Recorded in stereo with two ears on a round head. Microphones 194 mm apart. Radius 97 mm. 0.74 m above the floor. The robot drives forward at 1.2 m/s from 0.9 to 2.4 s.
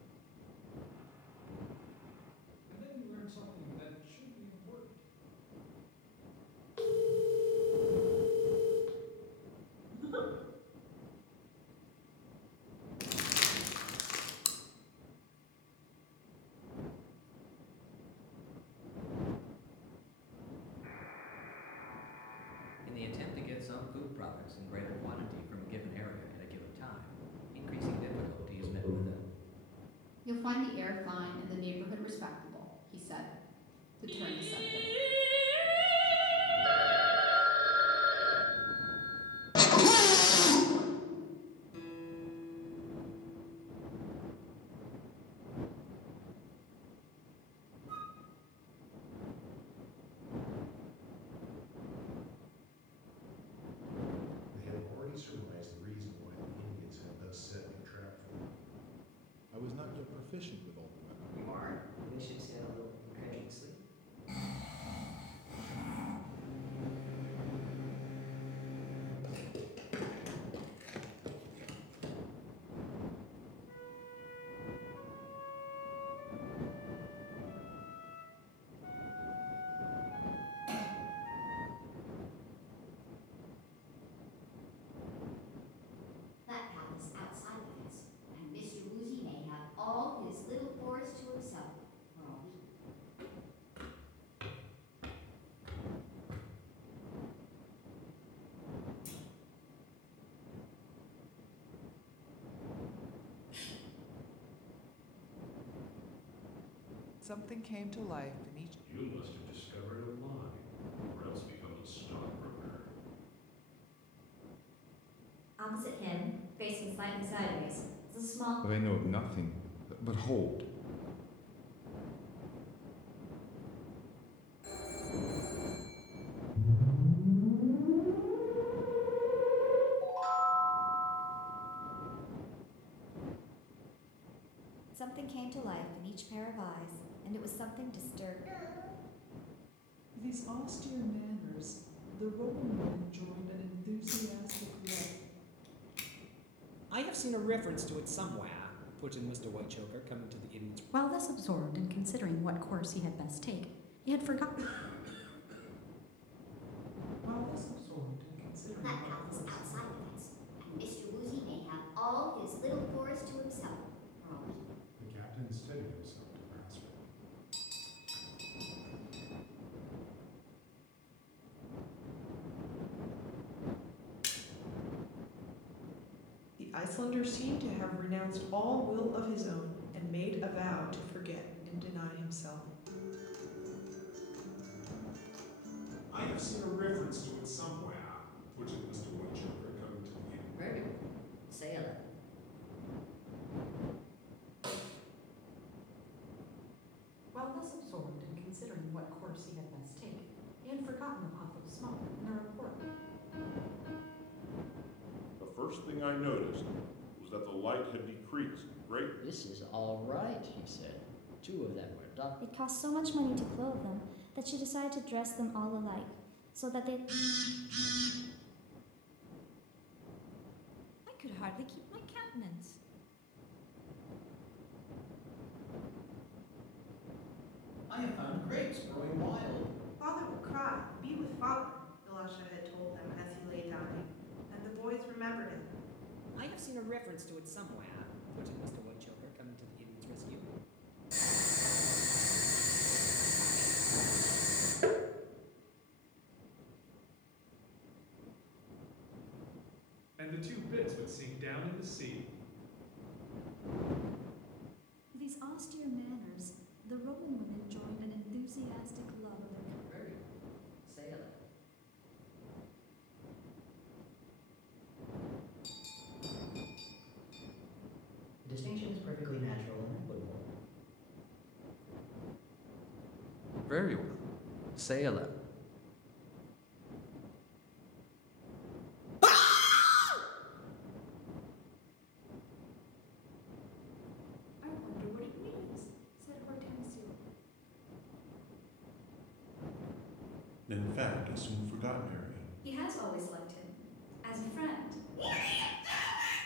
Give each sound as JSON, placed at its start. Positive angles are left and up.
{"t": 2.7, "sound": "a man speaking", "side_deg": 35, "distance_m": 2.5}
{"t": 6.8, "sound": "a phone ringing", "side_deg": 10, "distance_m": 2.0}
{"t": 9.9, "sound": "a giggle", "side_deg": -20, "distance_m": 2.0}
{"t": 13.0, "sound": "crumpling", "side_deg": 40, "distance_m": 0.9}
{"t": 14.4, "sound": "chewing", "side_deg": 25, "distance_m": 0.6}
{"t": 20.8, "sound": "a buzzer", "side_deg": 55, "distance_m": 4.0}
{"t": 22.9, "sound": "a man speaking", "side_deg": 40, "distance_m": 1.1}
{"t": 28.2, "sound": "laughter", "side_deg": -25, "distance_m": 2.0}
{"t": 30.2, "sound": "a woman speaking", "side_deg": -20, "distance_m": 1.5}
{"t": 34.1, "sound": "singing", "side_deg": -25, "distance_m": 0.9}
{"t": 36.6, "sound": "a phone ringing", "side_deg": -20, "distance_m": 1.7}
{"t": 39.5, "sound": "a scream", "side_deg": 20, "distance_m": 0.8}
{"t": 41.7, "sound": "a guitar", "side_deg": 60, "distance_m": 2.0}
{"t": 47.9, "sound": "a flute", "side_deg": -30, "distance_m": 2.0}
{"t": 54.5, "sound": "a man speaking", "side_deg": -60, "distance_m": 2.0}
{"t": 59.5, "sound": "a man speaking", "side_deg": -30, "distance_m": 0.6}
{"t": 61.4, "sound": "a man speaking", "side_deg": -45, "distance_m": 2.5}
{"t": 64.3, "sound": "snoring", "side_deg": 40, "distance_m": 3.0}
{"t": 66.2, "sound": "a microwave", "side_deg": 30, "distance_m": 4.0}
{"t": 69.2, "sound": "footsteps", "side_deg": 40, "distance_m": 2.5}
{"t": 73.7, "sound": "a flute", "side_deg": 55, "distance_m": 1.5}
{"t": 80.7, "sound": "a cough", "side_deg": -55, "distance_m": 1.6}
{"t": 86.5, "sound": "a woman speaking", "side_deg": 50, "distance_m": 2.0}
{"t": 93.2, "sound": "footsteps", "side_deg": -50, "distance_m": 3.0}
{"t": 99.0, "sound": "a clunk", "side_deg": 45, "distance_m": 2.0}
{"t": 103.5, "sound": "a cough", "side_deg": 75, "distance_m": 3.0}
{"t": 107.2, "sound": "a woman speaking", "side_deg": 5, "distance_m": 0.5}
{"t": 108.8, "sound": "a man speaking", "side_deg": 75, "distance_m": 3.0}
{"t": 115.6, "sound": "a woman speaking", "side_deg": -10, "distance_m": 2.0}
{"t": 118.6, "sound": "a man speaking", "side_deg": 25, "distance_m": 0.5}
{"t": 124.6, "sound": "a phone ringing", "side_deg": 40, "distance_m": 2.5}
{"t": 126.6, "sound": "a whoosh", "side_deg": 5, "distance_m": 2.0}
{"t": 130.0, "sound": "a chime", "side_deg": 5, "distance_m": 3.0}
{"t": 134.9, "sound": "a woman speaking", "side_deg": 25, "distance_m": 0.8}
{"t": 138.4, "sound": "a child speaking", "side_deg": -10, "distance_m": 2.5}
{"t": 140.2, "sound": "a woman speaking", "side_deg": -30, "distance_m": 1.2}
{"t": 144.1, "sound": "tape being pulled", "side_deg": 50, "distance_m": 1.3}
{"t": 146.9, "sound": "a man speaking", "side_deg": -30, "distance_m": 0.6}
{"t": 150.9, "sound": "a woman speaking", "side_deg": 50, "distance_m": 0.8}
{"t": 154.6, "sound": "a cough", "side_deg": -45, "distance_m": 1.3}
{"t": 157.2, "sound": "a woman speaking", "side_deg": -55, "distance_m": 1.8}
{"t": 158.8, "sound": "a woman speaking", "side_deg": 60, "distance_m": 2.5}
{"t": 165.0, "sound": "a man speaking", "side_deg": -65, "distance_m": 1.8}
{"t": 167.5, "sound": "a bell", "side_deg": 5, "distance_m": 2.5}
{"t": 174.2, "sound": "a splash", "side_deg": 50, "distance_m": 1.2}
{"t": 176.6, "sound": "a woman speaking", "side_deg": 30, "distance_m": 1.4}
{"t": 182.9, "sound": "a guitar", "side_deg": -70, "distance_m": 1.0}
{"t": 186.1, "sound": "a man speaking", "side_deg": 50, "distance_m": 4.0}
{"t": 190.6, "sound": "a man speaking", "side_deg": 35, "distance_m": 2.0}
{"t": 194.6, "sound": "a snare drum", "side_deg": -20, "distance_m": 0.8}
{"t": 197.3, "sound": "a woman speaking", "side_deg": -5, "distance_m": 2.5}
{"t": 202.8, "sound": "a piano", "side_deg": 80, "distance_m": 3.5}
{"t": 205.4, "sound": "a man speaking", "side_deg": 30, "distance_m": 1.0}
{"t": 209.2, "sound": "a man speaking", "side_deg": 30, "distance_m": 0.9}
{"t": 212.4, "sound": "a woman speaking", "side_deg": -25, "distance_m": 0.6}
{"t": 217.1, "sound": "a phone buzzing", "side_deg": -65, "distance_m": 1.4}
{"t": 221.1, "sound": "a woman speaking", "side_deg": 45, "distance_m": 0.6}
{"t": 227.9, "sound": "a man speaking", "side_deg": 30, "distance_m": 3.5}
{"t": 230.0, "sound": "a woman speaking", "side_deg": 70, "distance_m": 2.5}
{"t": 236.4, "sound": "a man speaking", "side_deg": -35, "distance_m": 0.6}
{"t": 241.1, "sound": "boiling", "side_deg": 40, "distance_m": 3.5}
{"t": 244.8, "sound": "tapping", "side_deg": -40, "distance_m": 0.6}
{"t": 250.2, "sound": "a man speaking", "side_deg": -45, "distance_m": 1.6}
{"t": 255.1, "sound": "a woman speaking", "side_deg": -65, "distance_m": 0.8}
{"t": 259.9, "sound": "a man speaking", "side_deg": 15, "distance_m": 2.0}
{"t": 265.6, "sound": "a bell", "side_deg": 85, "distance_m": 2.5}
{"t": 268.4, "sound": "a man speaking", "side_deg": 20, "distance_m": 3.0}
{"t": 273.7, "sound": "a man speaking", "side_deg": 0, "distance_m": 0.5}
{"t": 279.2, "sound": "a scream", "side_deg": 35, "distance_m": 0.7}
{"t": 284.6, "sound": "a woman speaking", "side_deg": 50, "distance_m": 1.6}
{"t": 290.7, "sound": "a man speaking", "side_deg": -35, "distance_m": 0.9}
{"t": 292.6, "sound": "a woman speaking", "side_deg": 50, "distance_m": 3.0}
{"t": 295.2, "sound": "a shout", "side_deg": 70, "distance_m": 3.0}